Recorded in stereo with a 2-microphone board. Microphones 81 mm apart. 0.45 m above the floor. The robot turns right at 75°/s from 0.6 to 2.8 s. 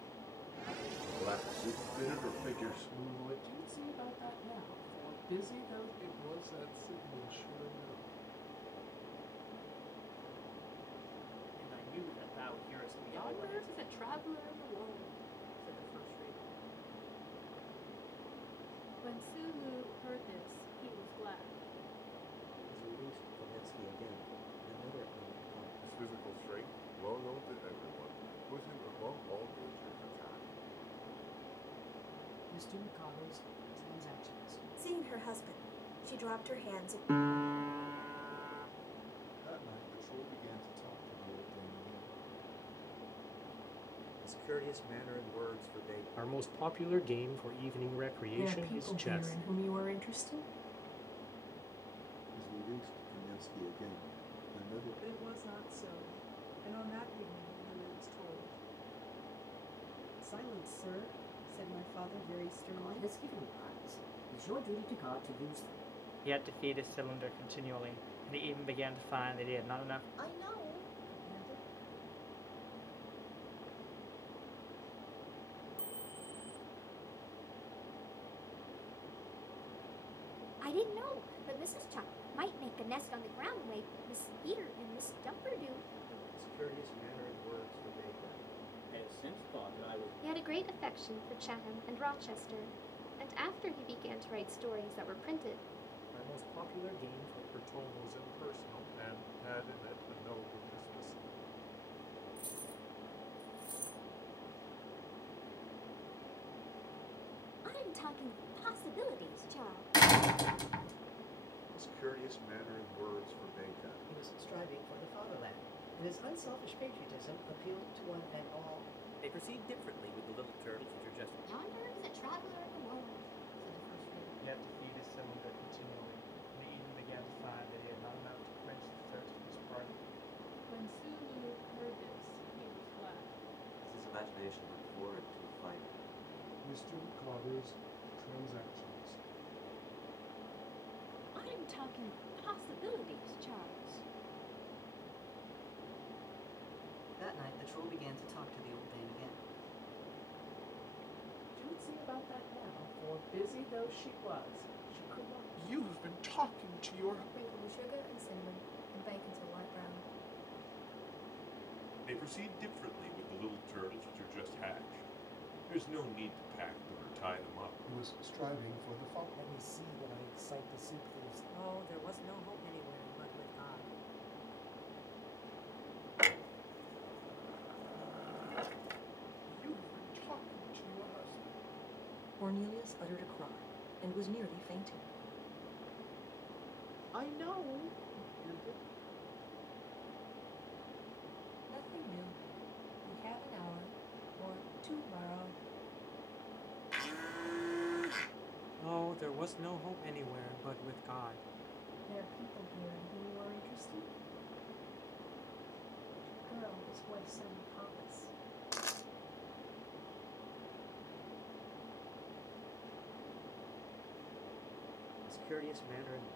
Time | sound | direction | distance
1.0 | a man speaking | 100° right | 3 m
3.4 | a woman speaking | 70° left (ahead or behind) | 3.5 m
6.0 | a woman speaking | 20° right (ahead or behind) | 1.1 m
11.6 | a man speaking | 30° left (ahead or behind) | 3 m
13.1 | a woman speaking | 25° left (ahead or behind) | 1.1 m
19.0 | a woman speaking | 25° left (ahead or behind) | 0.8 m
22.7 | a man speaking | 5° right (ahead or behind) | 1.3 m
25.8 | a man speaking | 25° left (ahead or behind) | 1.1 m
32.5 | a man speaking | 50° left (ahead or behind) | 4.5 m
34.8 | a woman speaking | 35° left (ahead or behind) | 1.5 m
37.1 | a piano | 30° right (ahead or behind) | 0.7 m
39.4 | a man speaking | 65° left (ahead or behind) | 2.5 m
44.2 | a man speaking | 35° left (ahead or behind) | 1.1 m
46.2 | a man speaking | 10° left (ahead or behind) | 0.9 m
48.4 | a woman speaking | 35° left (ahead or behind) | 4.5 m
52.4 | a man speaking | 70° left (ahead or behind) | 4 m
55.0 | a woman speaking | 30° right (ahead or behind) | 1.4 m
60.2 | a woman speaking | 35° left (ahead or behind) | 3 m
62.8 | a man speaking | 40° left (ahead or behind) | 4 m
66.2 | a man speaking | 20° right (ahead or behind) | 0.7 m
70.2 | a woman speaking | 60° left (ahead or behind) | 2 m
75.8 | a chime | 30° left (ahead or behind) | 2.5 m
80.6 | a woman speaking | 20° right (ahead or behind) | 1.1 m
86.3 | a man speaking | 20° left (ahead or behind) | 1.6 m
88.9 | a man speaking | 80° left | 5 m
90.2 | a woman speaking | 10° right (ahead or behind) | 1.1 m
96.1 | a man speaking | 35° left (ahead or behind) | 1.4 m
97.5 | a man speaking | 45° left (ahead or behind) | 1.4 m
102.4 | keys jangling | 80° right | 2.5 m
107.6 | a woman speaking | 30° left (ahead or behind) | 1.1 m
109.9 | a door slam | 60° left (ahead or behind) | 2.5 m
111.7 | a man speaking | 15° left (ahead or behind) | 1.7 m
114.1 | a man speaking | 75° left (ahead or behind) | 5 m
119.2 | a man speaking | 25° left (ahead or behind) | 0.8 m
121.5 | a woman speaking | 65° left (ahead or behind) | 3.5 m
124.4 | a man speaking | 55° left (ahead or behind) | 2.5 m
130.7 | a woman speaking | 5° right (ahead or behind) | 2.5 m
133.8 | a man speaking | 40° left (ahead or behind) | 2.5 m
136.6 | a man speaking | 65° left (ahead or behind) | 3 m
141.3 | a woman speaking | 15° right (ahead or behind) | 0.7 m
147.2 | a man speaking | 10° left (ahead or behind) | 3.5 m
151.6 | a woman speaking | 25° left (ahead or behind) | 2.5 m
155.6 | a woman speaking | 10° left (ahead or behind) | 0.9 m
157.3 | a woman speaking | 35° left (ahead or behind) | 1.8 m
162.0 | a man speaking | 10° left (ahead or behind) | 3.5 m
167.9 | a man speaking | 65° right (ahead or behind) | 2.5 m
169.3 | a man speaking | 50° right (ahead or behind) | 1.6 m
171.5 | a man speaking | 35° left (ahead or behind) | 1.1 m
176.2 | a clunk | 35° right (ahead or behind) | 1.0 m
179.5 | a woman speaking | 25° left (ahead or behind) | 2 m
182.4 | a woman speaking | 15° left (ahead or behind) | 1.0 m
187.1 | a woman speaking | 15° right (ahead or behind) | 0.8 m
191.7 | a woman speaking | 45° left (ahead or behind) | 3 m
196.9 | a blender | 5° left (ahead or behind) | 1.5 m
198.8 | a man speaking | 5° right (ahead or behind) | 0.8 m
202.1 | a woman speaking | 15° left (ahead or behind) | 2.5 m
208.7 | crushing | 35° left (ahead or behind) | 1.2 m
215.3 | a man speaking | 15° right (ahead or behind) | 0.8 m